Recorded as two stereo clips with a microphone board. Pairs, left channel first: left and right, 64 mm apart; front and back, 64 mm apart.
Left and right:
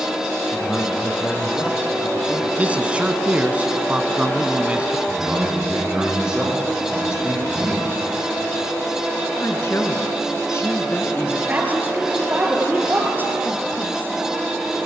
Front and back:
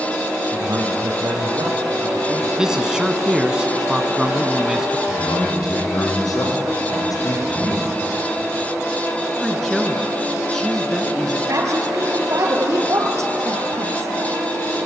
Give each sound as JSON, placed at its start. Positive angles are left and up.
{"t": 0.5, "sound": "a man speaking", "azimuth_deg": 145, "distance_m": 5.5}
{"t": 2.6, "sound": "a man speaking", "azimuth_deg": -120, "distance_m": 1.2}
{"t": 5.1, "sound": "a man speaking", "azimuth_deg": -15, "distance_m": 8.0}
{"t": 9.4, "sound": "a woman speaking", "azimuth_deg": 80, "distance_m": 2.0}
{"t": 11.5, "sound": "a woman speaking", "azimuth_deg": -150, "distance_m": 4.0}